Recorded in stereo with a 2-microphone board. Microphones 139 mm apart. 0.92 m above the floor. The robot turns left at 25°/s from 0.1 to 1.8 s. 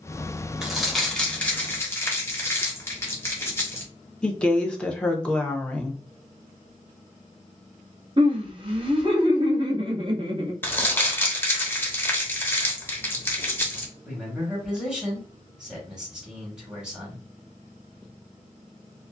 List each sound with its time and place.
0.6 s crumpling: 5° right (ahead or behind), 0.8 m; by 3.9 s 20° left (ahead or behind), 0.8 m
4.2 s a woman speaking: 10° left (ahead or behind), 0.7 m
8.2 s laughter: 40° right (ahead or behind), 0.7 m
10.6 s crumpling: 15° left (ahead or behind), 0.8 m
14.1 s a man speaking: 5° right (ahead or behind), 1.0 m